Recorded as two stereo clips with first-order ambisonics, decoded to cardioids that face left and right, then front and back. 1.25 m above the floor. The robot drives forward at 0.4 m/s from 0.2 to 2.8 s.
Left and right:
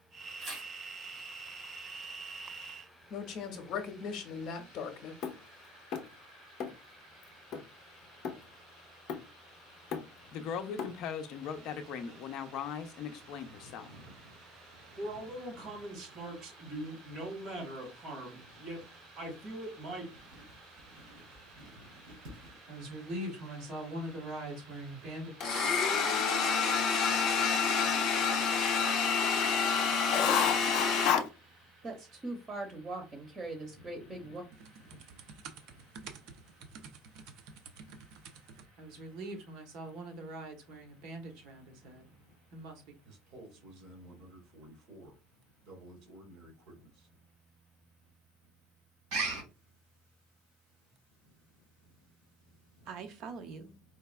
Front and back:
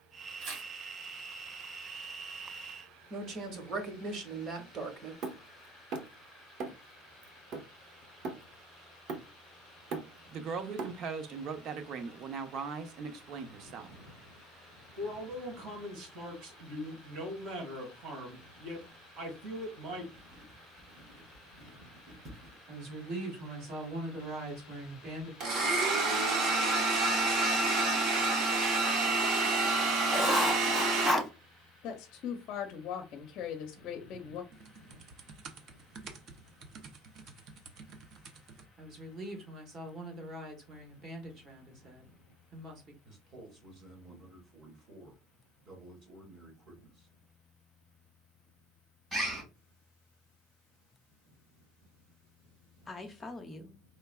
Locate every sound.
0.4 s tearing paper: 150° right, 1.6 m
3.1 s a woman speaking: 130° left, 1.0 m
5.2 s hammering: 140° left, 0.7 m
10.3 s a woman speaking: 130° left, 0.6 m
15.0 s a man speaking: 150° right, 2 m
20.1 s writing: 115° right, 2.5 m
22.7 s a woman speaking: 150° right, 3 m
25.4 s a blender: 140° left, 1.2 m
30.1 s writing: 85° left, 0.7 m
31.8 s a woman speaking: 25° right, 0.6 m
34.5 s typing on a keyboard: 125° right, 0.5 m
38.8 s a woman speaking: 120° right, 1.1 m
43.0 s a man speaking: 125° right, 1.8 m
49.1 s a bird: 105° right, 2.5 m
52.9 s a woman speaking: 75° right, 0.6 m